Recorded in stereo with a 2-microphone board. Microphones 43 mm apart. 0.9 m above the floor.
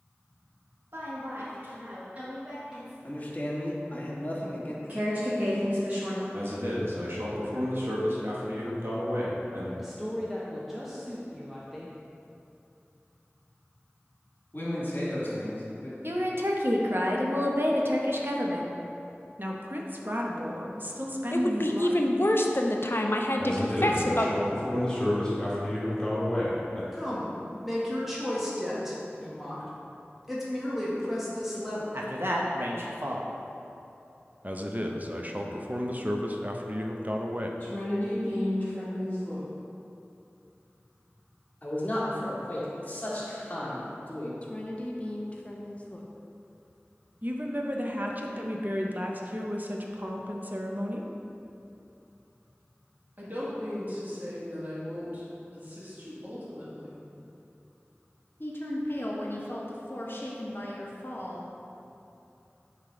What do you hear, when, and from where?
0.9 s a woman speaking: 65° right (ahead or behind), 1.3 m; by 2.9 s 10° right (ahead or behind), 1.3 m
3.0 s a man speaking: 35° left (ahead or behind), 1.0 m
4.8 s a woman speaking: 40° right (ahead or behind), 1.2 m
6.3 s a man speaking: 60° right (ahead or behind), 1.4 m
9.8 s a woman speaking: 5° right (ahead or behind), 0.6 m
14.5 s a man speaking: 50° left (ahead or behind), 2 m
16.0 s a woman speaking: 60° right (ahead or behind), 0.8 m
19.4 s a woman speaking: 45° right (ahead or behind), 0.7 m
21.3 s a woman speaking: 60° left (ahead or behind), 0.5 m
23.4 s a man speaking: 15° left (ahead or behind), 2 m
26.9 s a woman speaking: 5° right (ahead or behind), 1.1 m
31.9 s a man speaking: 55° right (ahead or behind), 0.6 m
34.4 s a man speaking: 35° right (ahead or behind), 0.5 m
37.6 s a woman speaking: 40° left (ahead or behind), 1.6 m
41.6 s a man speaking: 35° left (ahead or behind), 1.8 m
44.4 s a woman speaking: 30° left (ahead or behind), 0.7 m
47.2 s a woman speaking: 40° right (ahead or behind), 0.6 m
53.2 s a woman speaking: 40° right (ahead or behind), 1.6 m
58.4 s a woman speaking: 55° left (ahead or behind), 0.9 m